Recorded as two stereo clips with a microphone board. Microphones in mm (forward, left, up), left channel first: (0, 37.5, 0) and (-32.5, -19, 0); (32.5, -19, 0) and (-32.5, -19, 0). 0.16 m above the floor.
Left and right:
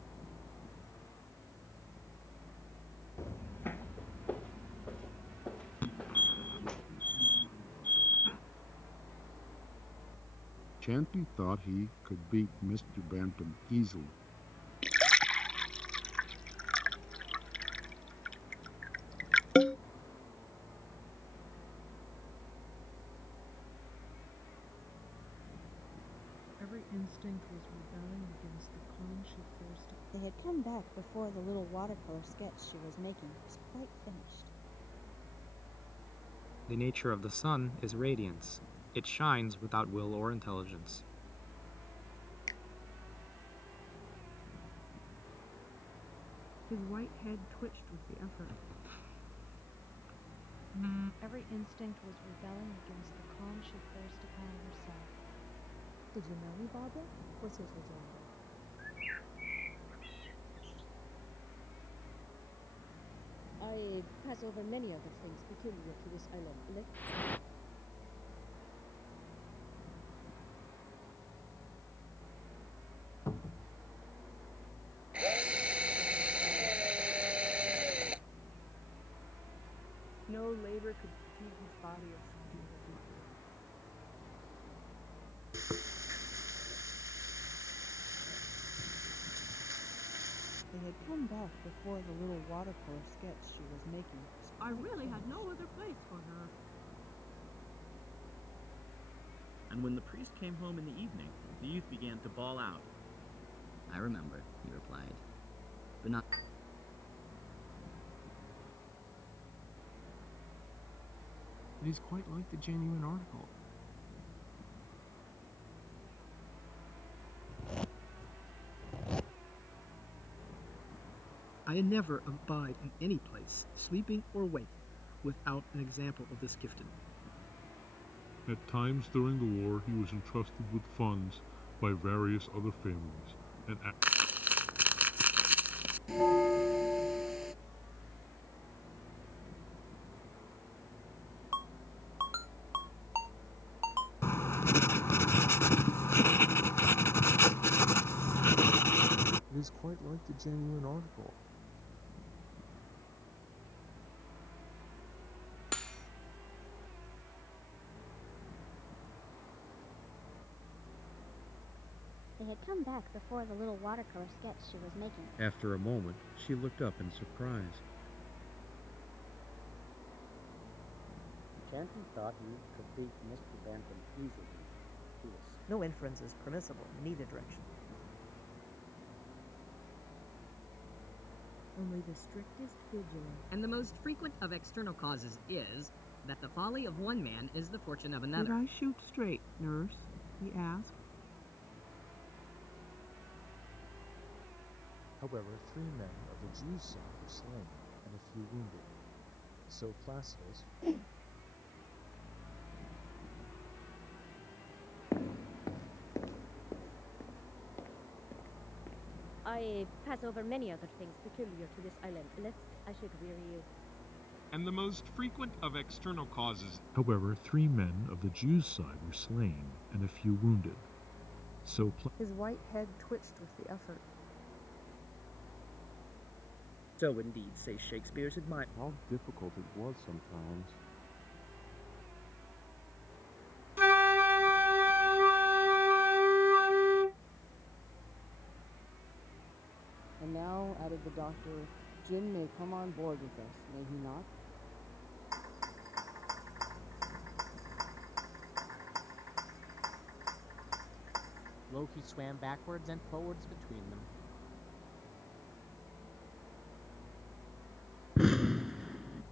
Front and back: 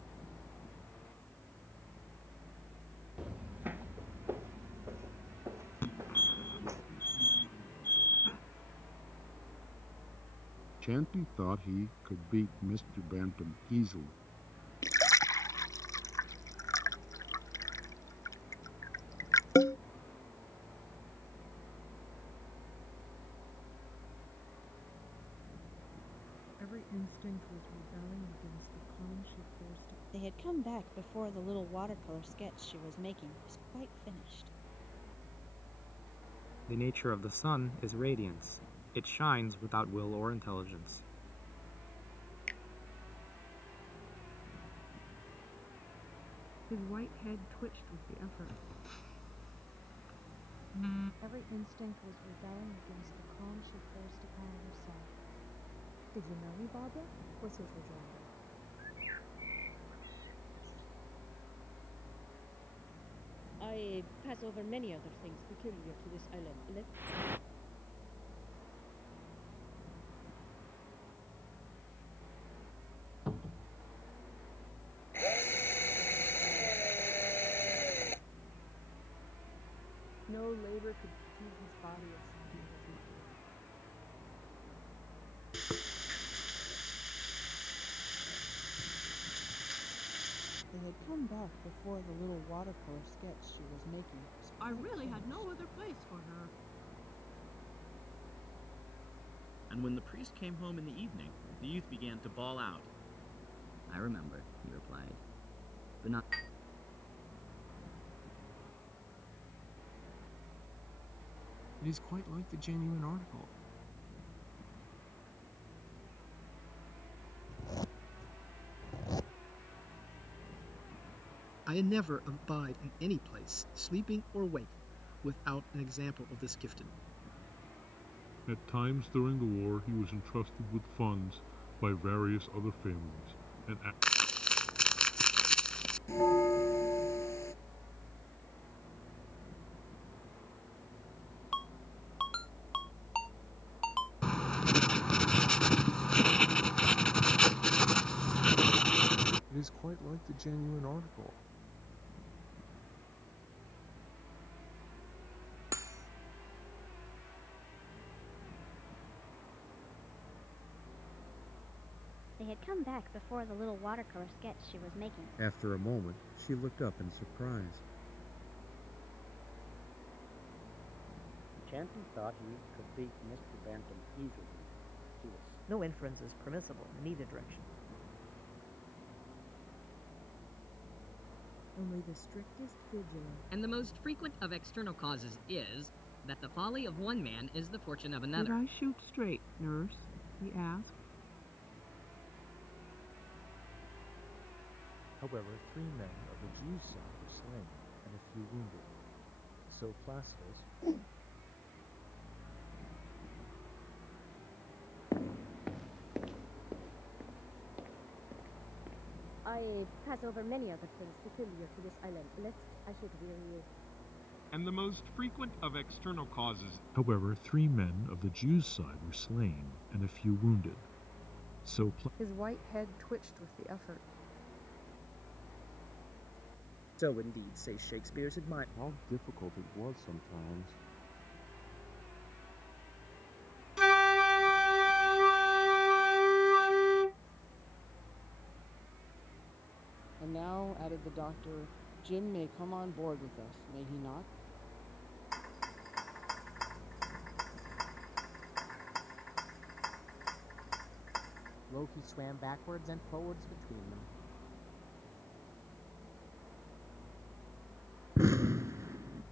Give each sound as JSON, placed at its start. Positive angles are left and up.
{"t": 3.2, "sound": "footsteps", "azimuth_deg": 105}
{"t": 5.8, "sound": "a fire alarm", "azimuth_deg": 20}
{"t": 10.8, "sound": "a man speaking", "azimuth_deg": 125}
{"t": 14.8, "sound": "a splash", "azimuth_deg": -15}
{"t": 26.6, "sound": "a woman speaking", "azimuth_deg": -55}
{"t": 30.1, "sound": "a woman speaking", "azimuth_deg": 85}
{"t": 36.7, "sound": "a man speaking", "azimuth_deg": -5}
{"t": 42.5, "sound": "a finger snap", "azimuth_deg": 70}
{"t": 46.7, "sound": "a woman speaking", "azimuth_deg": 40}
{"t": 48.5, "sound": "a phone buzzing", "azimuth_deg": -80}
{"t": 51.2, "sound": "a woman speaking", "azimuth_deg": 160}
{"t": 56.1, "sound": "a woman speaking", "azimuth_deg": -130}
{"t": 58.8, "sound": "a bird", "azimuth_deg": 155}
{"t": 63.6, "sound": "a woman speaking", "azimuth_deg": 70}
{"t": 66.9, "sound": "dripping", "azimuth_deg": 125}
{"t": 73.3, "sound": "a cupboard door", "azimuth_deg": 105}
{"t": 75.1, "sound": "a drill", "azimuth_deg": -50}
{"t": 80.3, "sound": "a woman speaking", "azimuth_deg": 5}
{"t": 85.5, "sound": "frying", "azimuth_deg": -95}
{"t": 90.7, "sound": "a woman speaking", "azimuth_deg": 20}
{"t": 94.6, "sound": "a woman speaking", "azimuth_deg": -95}
{"t": 99.7, "sound": "a man speaking", "azimuth_deg": -80}
{"t": 103.9, "sound": "a man speaking", "azimuth_deg": 145}
{"t": 106.3, "sound": "a chime", "azimuth_deg": -90}
{"t": 111.8, "sound": "a man speaking", "azimuth_deg": 75}
{"t": 117.5, "sound": "a zipper", "azimuth_deg": -15}
{"t": 121.7, "sound": "a man speaking", "azimuth_deg": 105}
{"t": 128.5, "sound": "a man speaking", "azimuth_deg": 130}
{"t": 134.0, "sound": "crumpling", "azimuth_deg": -70}
{"t": 136.1, "sound": "a bell", "azimuth_deg": -40}
{"t": 141.5, "sound": "a ringtone", "azimuth_deg": -75}
{"t": 144.2, "sound": "writing", "azimuth_deg": 70}
{"t": 149.5, "sound": "a man speaking", "azimuth_deg": -100}
{"t": 155.7, "sound": "cutlery clinking", "azimuth_deg": 140}
{"t": 162.4, "sound": "a woman speaking", "azimuth_deg": -110}
{"t": 165.4, "sound": "a man speaking", "azimuth_deg": -5}
{"t": 171.7, "sound": "a man speaking", "azimuth_deg": -115}
{"t": 175.7, "sound": "a man speaking", "azimuth_deg": 115}
{"t": 181.8, "sound": "a woman speaking", "azimuth_deg": 20}
{"t": 183.5, "sound": "a man speaking", "azimuth_deg": 65}
{"t": 188.4, "sound": "a woman speaking", "azimuth_deg": 35}
{"t": 195.2, "sound": "a man speaking", "azimuth_deg": -120}
{"t": 200.8, "sound": "a whoosh", "azimuth_deg": -20}
{"t": 205.1, "sound": "footsteps", "azimuth_deg": 20}
{"t": 209.4, "sound": "a woman speaking", "azimuth_deg": 145}
{"t": 214.5, "sound": "a man speaking", "azimuth_deg": -5}
{"t": 216.9, "sound": "a man speaking", "azimuth_deg": -65}
{"t": 222.2, "sound": "a woman speaking", "azimuth_deg": 105}
{"t": 227.0, "sound": "a man speaking", "azimuth_deg": 10}
{"t": 228.8, "sound": "a man speaking", "azimuth_deg": -10}
{"t": 233.8, "sound": "a flute", "azimuth_deg": -105}
{"t": 240.2, "sound": "a man speaking", "azimuth_deg": -85}
{"t": 245.3, "sound": "a rattle", "azimuth_deg": -85}
{"t": 251.7, "sound": "a man speaking", "azimuth_deg": -30}
{"t": 258.2, "sound": "an explosion", "azimuth_deg": 160}